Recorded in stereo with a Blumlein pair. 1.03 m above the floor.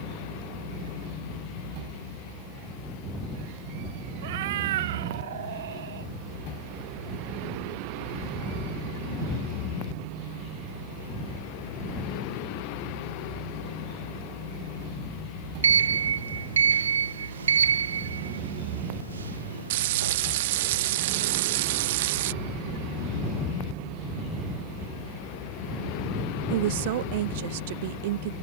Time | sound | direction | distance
4.2 | a cat meowing | 50° right | ?
15.6 | a sliding door | 70° right | ?
19.7 | frying | 50° right | ?
26.5 | a woman speaking | 55° right | ?